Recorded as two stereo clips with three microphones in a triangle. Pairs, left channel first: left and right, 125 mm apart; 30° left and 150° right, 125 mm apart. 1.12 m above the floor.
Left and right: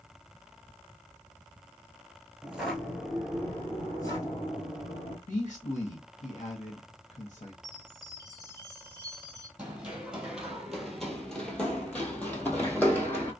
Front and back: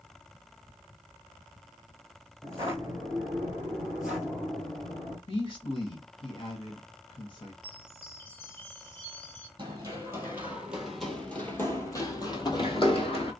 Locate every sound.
2.4 s footsteps: 160° right, 1.2 m; by 5.2 s 105° left, 1.7 m
5.3 s a man speaking: 75° left, 0.7 m
7.6 s a chime: 45° right, 1.3 m
9.6 s running footsteps: 165° right, 1.3 m; by 13.3 s 20° left, 1.6 m